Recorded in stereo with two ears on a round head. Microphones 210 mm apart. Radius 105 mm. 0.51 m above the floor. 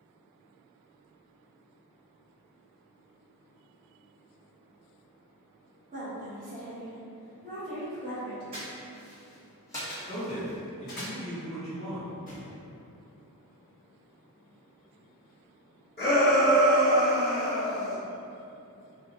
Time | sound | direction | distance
5.9 | a woman speaking | 30° right (ahead or behind) | 0.8 m
8.5 | footsteps | 25° right (ahead or behind) | 1.1 m
10.1 | a man speaking | 30° left (ahead or behind) | 1.4 m
12.3 | an explosion | 35° left (ahead or behind) | 1.8 m
16.0 | a shout | 45° left (ahead or behind) | 1.2 m